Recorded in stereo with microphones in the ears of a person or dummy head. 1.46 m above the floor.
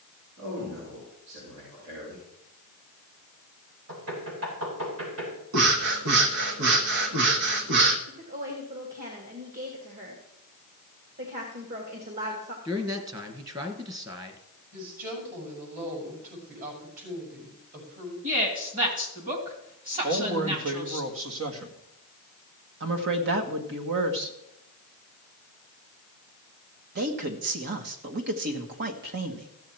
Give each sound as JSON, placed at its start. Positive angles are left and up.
{"t": 0.4, "sound": "a man speaking", "side_deg": -85, "distance_m": 5.0}
{"t": 3.9, "sound": "knocking", "side_deg": -75, "distance_m": 6.5}
{"t": 5.5, "sound": "breathing", "side_deg": -65, "distance_m": 1.4}
{"t": 8.1, "sound": "a woman speaking", "side_deg": -45, "distance_m": 2.5}
{"t": 12.7, "sound": "a man speaking", "side_deg": -20, "distance_m": 1.8}
{"t": 14.7, "sound": "a woman speaking", "side_deg": -45, "distance_m": 6.0}
{"t": 18.2, "sound": "a woman speaking", "side_deg": -40, "distance_m": 3.0}
{"t": 20.0, "sound": "a man speaking", "side_deg": -75, "distance_m": 1.9}
{"t": 22.8, "sound": "a woman speaking", "side_deg": -60, "distance_m": 1.6}
{"t": 26.9, "sound": "a man speaking", "side_deg": -55, "distance_m": 1.5}